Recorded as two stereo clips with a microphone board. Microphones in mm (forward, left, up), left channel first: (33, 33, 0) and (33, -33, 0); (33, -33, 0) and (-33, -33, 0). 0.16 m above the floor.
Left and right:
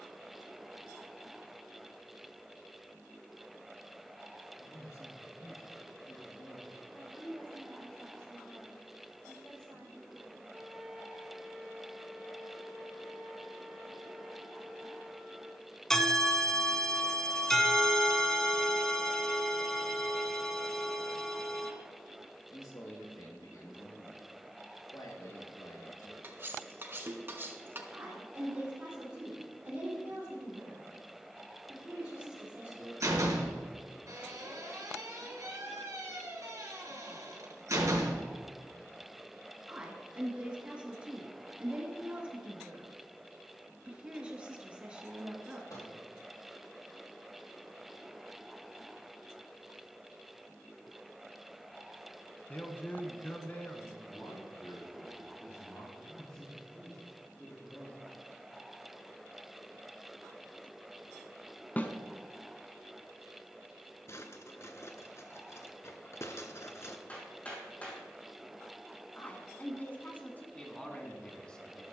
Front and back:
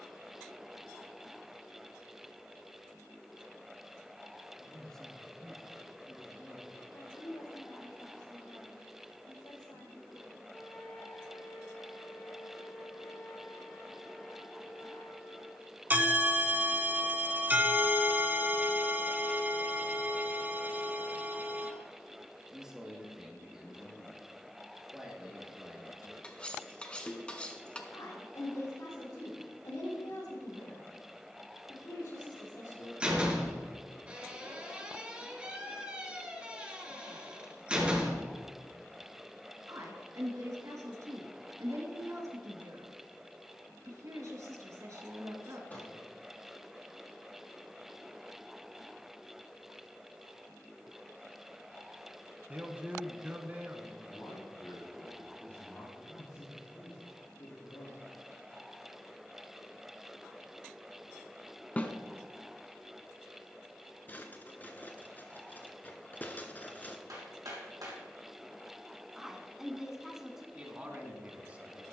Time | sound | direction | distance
4.6 | a man speaking | 85° left | 2.5 m
6.9 | a woman speaking | 25° left | 5 m
10.5 | a flute | 20° right | 1.0 m
15.9 | a bell | 165° left | 1.0 m
22.5 | a man speaking | 100° left | 2.5 m
26.2 | cutlery clinking | 60° right | 1.0 m
27.9 | a woman speaking | 30° right | 4 m
33.0 | a door slam | 110° right | 2 m
39.7 | a woman speaking | 160° right | 2.5 m
45.7 | a microwave | 65° left | 3.5 m
52.5 | a man speaking | 130° left | 1.4 m
54.0 | a man speaking | 55° left | 4.5 m
56.0 | a man speaking | 20° left | 4 m
61.8 | a snare drum | 50° left | 0.9 m
64.1 | a drawer | 60° left | 0.9 m
67.1 | hammering | 155° left | 3 m
69.2 | a woman speaking | 105° left | 1.6 m
70.5 | a man speaking | 145° left | 1.7 m